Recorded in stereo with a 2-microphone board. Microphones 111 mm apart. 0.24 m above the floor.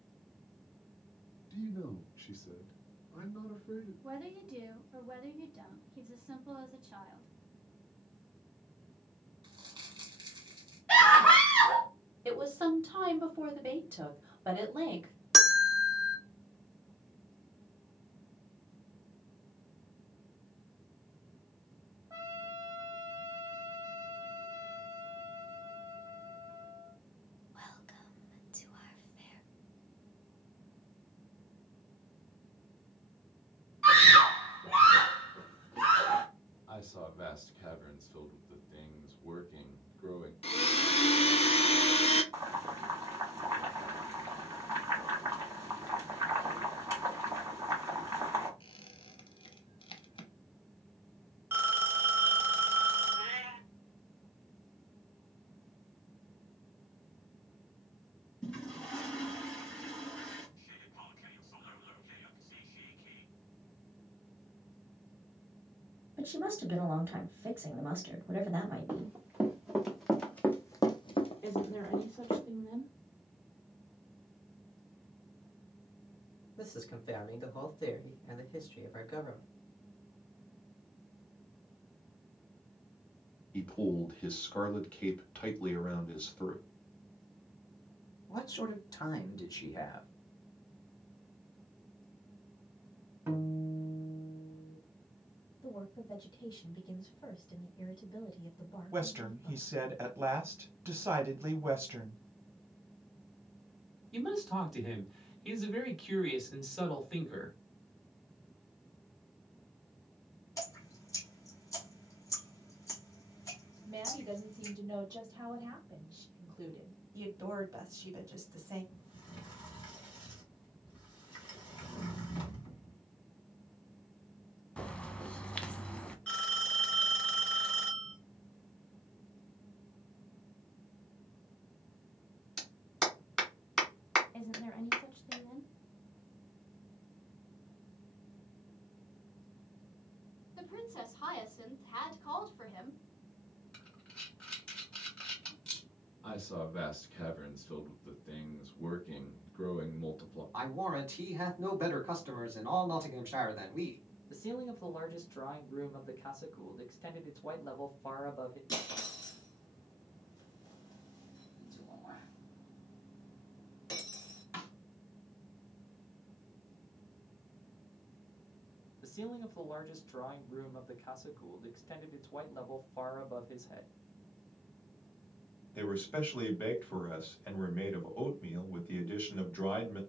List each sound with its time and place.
1.5 s a man speaking: 35° left (ahead or behind), 1.6 m; by 3.9 s 15° left (ahead or behind), 3 m
4.0 s a woman speaking: 10° right (ahead or behind), 1.5 m
9.4 s crumpling: 40° right (ahead or behind), 1.5 m
10.9 s a scream: 15° left (ahead or behind), 2.5 m
12.2 s a woman speaking: 25° right (ahead or behind), 1.0 m
15.3 s a bell: centre (ahead or behind), 0.8 m
22.1 s a trumpet: 30° right (ahead or behind), 0.9 m
27.6 s whispering: 10° left (ahead or behind), 0.9 m
33.8 s a scream: 5° left (ahead or behind), 1.7 m
36.7 s a man speaking: 40° left (ahead or behind), 3 m
40.4 s a blender: 70° left (ahead or behind), 0.5 m
42.3 s boiling: 30° right (ahead or behind), 1.6 m
48.6 s a squeak: 50° left (ahead or behind), 0.6 m
51.5 s a phone ringing: 20° right (ahead or behind), 0.7 m
53.1 s a cat meowing: 85° right, 0.7 m
58.4 s a toilet flushing: 10° left (ahead or behind), 2.5 m
60.6 s whispering: 35° left (ahead or behind), 2 m
66.2 s a woman speaking: 20° right (ahead or behind), 2.0 m
68.9 s running footsteps: 15° right (ahead or behind), 1.7 m; by 72.4 s 70° left (ahead or behind), 1.2 m
71.4 s a woman speaking: 30° left (ahead or behind), 3 m
76.6 s a man speaking: 45° left (ahead or behind), 2 m
83.5 s a man speaking: 10° left (ahead or behind), 1.4 m
88.3 s a man speaking: 35° left (ahead or behind), 1.1 m
93.3 s a guitar: 20° right (ahead or behind), 1.7 m
95.6 s a woman speaking: 45° left (ahead or behind), 1.8 m
98.9 s a man speaking: 25° right (ahead or behind), 1.2 m
104.1 s a man speaking: centre (ahead or behind), 1.9 m
110.6 s dripping: 30° left (ahead or behind), 1.8 m
113.8 s a woman speaking: 25° right (ahead or behind), 1.2 m
117.1 s a woman speaking: 30° right (ahead or behind), 1.6 m
118.9 s a sliding door: 40° left (ahead or behind), 3 m
124.8 s a bird: 10° left (ahead or behind), 0.5 m
126.3 s a phone ringing: 15° left (ahead or behind), 3 m
132.6 s a clap: 5° left (ahead or behind), 2 m
134.3 s a woman speaking: 15° left (ahead or behind), 1.2 m
140.6 s a woman speaking: 40° left (ahead or behind), 2.5 m
143.7 s breathing: 10° left (ahead or behind), 1.6 m
146.2 s a man speaking: 10° left (ahead or behind), 2.5 m
150.5 s a man speaking: 25° right (ahead or behind), 1.8 m
154.3 s a man speaking: 25° left (ahead or behind), 1.1 m
158.7 s cutlery clinking: 35° left (ahead or behind), 1.8 m
164.5 s a snare drum: 25° right (ahead or behind), 1.6 m
169.0 s a man speaking: 30° left (ahead or behind), 1.0 m
175.8 s a man speaking: 15° left (ahead or behind), 1.5 m